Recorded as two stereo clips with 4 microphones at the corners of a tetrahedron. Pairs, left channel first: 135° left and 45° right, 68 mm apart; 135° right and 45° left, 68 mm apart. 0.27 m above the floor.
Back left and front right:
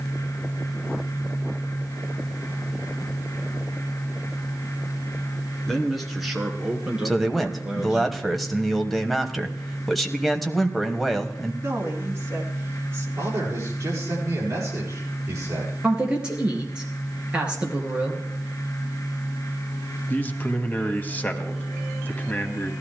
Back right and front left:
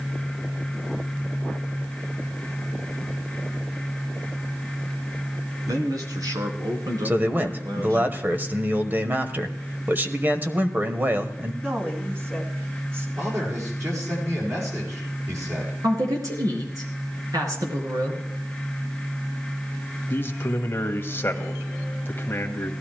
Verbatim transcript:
Then Mister Sharp opened up. So they went, the lad first and the old dame after. But she began to whimper and wail, and Dolly, he said, "Father has just sent me a message," he said. "Are they good to eat?" asked the Boolooroo. These preliminaries settled, the commander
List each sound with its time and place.
5.7 s a man speaking: 50° left, 2.5 m; by 8.1 s 20° left, 3 m
7.0 s a man speaking: 45° left, 1.1 m
11.6 s a woman speaking: straight ahead, 3 m
13.2 s a man speaking: straight ahead, 7.5 m
15.8 s a woman speaking: 30° left, 4 m
20.1 s a man speaking: 175° right, 1.2 m